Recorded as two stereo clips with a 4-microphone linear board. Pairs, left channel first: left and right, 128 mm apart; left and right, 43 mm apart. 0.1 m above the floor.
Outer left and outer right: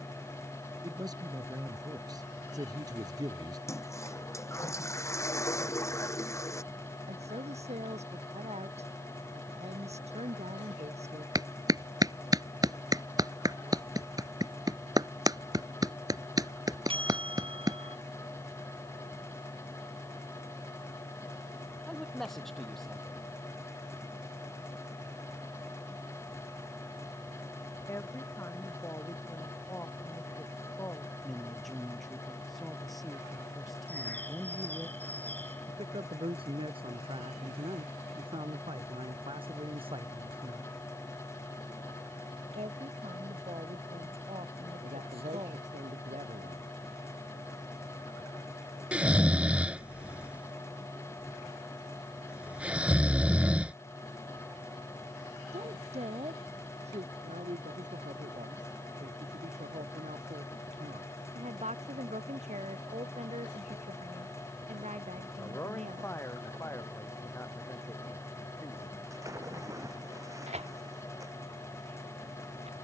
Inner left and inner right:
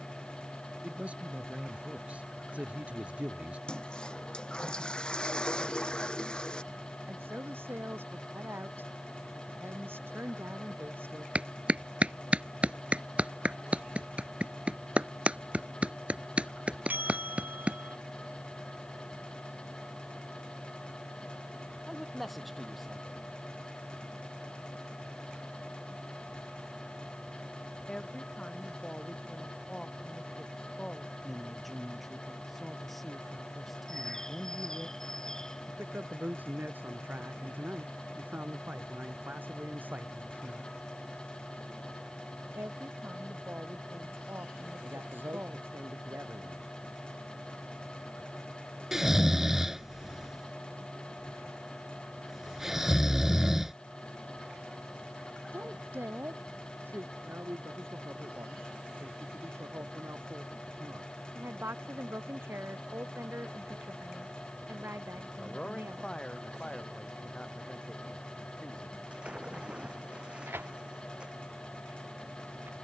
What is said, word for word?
"It must be my brown horse," said he to his gillies. And so the sails were cut out, the pens turned down and basted, "And what message do you send him?" Every time the ball would drop off in the thick fog. When the German trooper saw the sea for the first time, then he looked. He picked up the boots and mitts on the track, and tonight he found the pipe lying placidly in sight on the snow. Every time the ball would jump off in the thick fog. They got the rope and turned it together then. Dad? Now we've got to help at once, so she could be set off in our port tomorrow. I had boxes and broken chairs, old fenders and picture frames, a rag bag. A roaring fire in the fireplace did not prevent the heat from freezing.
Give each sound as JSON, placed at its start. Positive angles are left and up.
{"t": 0.8, "sound": "a man speaking", "side_deg": -35}
{"t": 3.7, "sound": "a toilet flushing", "side_deg": 25}
{"t": 7.1, "sound": "a woman speaking", "side_deg": -65}
{"t": 11.3, "sound": "a clap", "side_deg": -30}
{"t": 16.9, "sound": "a bell", "side_deg": -45}
{"t": 21.9, "sound": "a man speaking", "side_deg": 0}
{"t": 27.9, "sound": "a woman speaking", "side_deg": 20}
{"t": 31.2, "sound": "a man speaking", "side_deg": 0}
{"t": 33.9, "sound": "a bird", "side_deg": 15}
{"t": 35.7, "sound": "a man speaking", "side_deg": -50}
{"t": 42.5, "sound": "a woman speaking", "side_deg": -55}
{"t": 44.8, "sound": "a man speaking", "side_deg": -75}
{"t": 48.9, "sound": "snoring", "side_deg": -10}
{"t": 55.5, "sound": "a woman speaking", "side_deg": -65}
{"t": 57.2, "sound": "a man speaking", "side_deg": -80}
{"t": 61.4, "sound": "a woman speaking", "side_deg": -70}
{"t": 65.4, "sound": "a man speaking", "side_deg": 20}
{"t": 69.1, "sound": "a splash", "side_deg": -25}
{"t": 70.5, "sound": "tearing paper", "side_deg": -60}